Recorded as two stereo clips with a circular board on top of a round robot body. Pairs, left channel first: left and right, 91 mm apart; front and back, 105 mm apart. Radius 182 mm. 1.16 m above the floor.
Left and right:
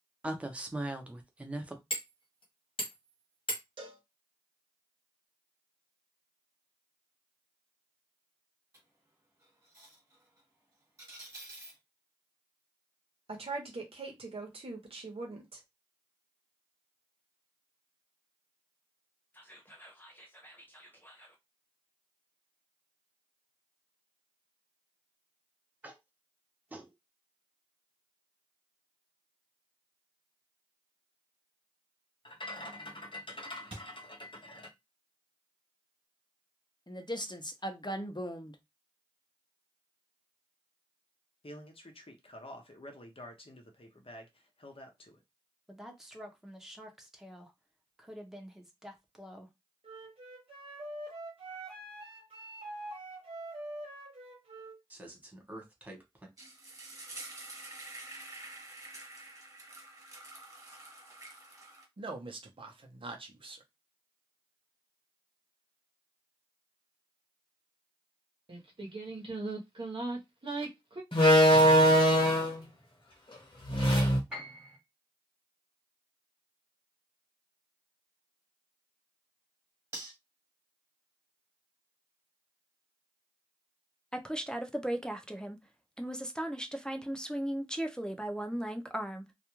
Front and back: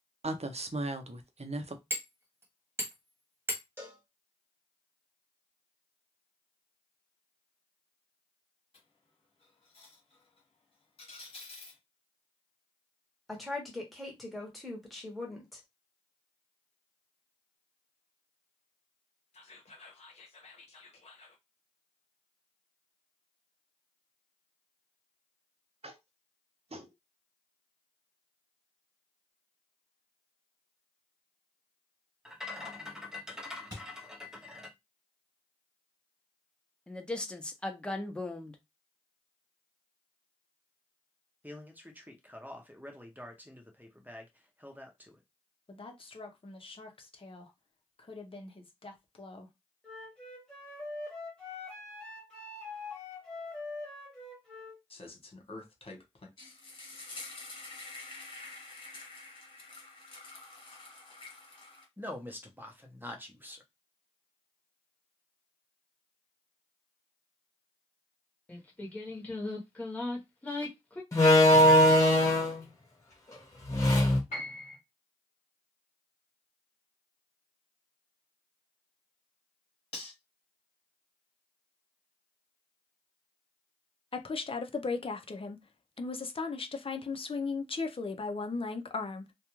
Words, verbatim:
Ataf smiled with ineffable... I tried to get Kate to go too, but she wouldn't. In the distance, a gun boomed. Feeling its retreat cut off, it readily darts into the paper bag held out to it. But that stroke from the shark's tail could have been his death blow. Says it's an Earth-type plant. No, Mister Boffin, not you, sir. It's beginning to look a lot like Christmas. I pushed out of the brake after him, and was astonished to find him swinging cheerfully by one lank arm.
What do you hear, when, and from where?
0.2 s a woman speaking: 165° right, 0.6 m
1.9 s hammering: 110° left, 0.9 m
3.8 s a cowbell: 110° right, 1.1 m
8.7 s a dropped coin: 30° right, 1.4 m
13.3 s a woman speaking: 90° right, 0.9 m
19.3 s whispering: 20° left, 0.8 m
25.8 s tapping: 160° right, 0.5 m
32.2 s a rattle: 95° left, 0.7 m
33.7 s a thud: 120° right, 1.5 m
36.9 s a woman speaking: 80° left, 0.7 m
41.4 s a man speaking: 105° left, 0.6 m
45.7 s a woman speaking: 5° right, 0.8 m
49.8 s a flute: 85° right, 1.0 m
54.9 s a man speaking: 20° right, 1.2 m
56.4 s frying: 40° right, 1.3 m
62.0 s a man speaking: 110° right, 0.7 m
68.5 s singing: 75° right, 1.0 m
71.1 s a door slam: 60° left, 1.0 m
74.3 s a piano: 10° right, 1.1 m
79.9 s cutlery clinking: 35° right, 1.3 m
84.1 s a woman speaking: 10° left, 0.6 m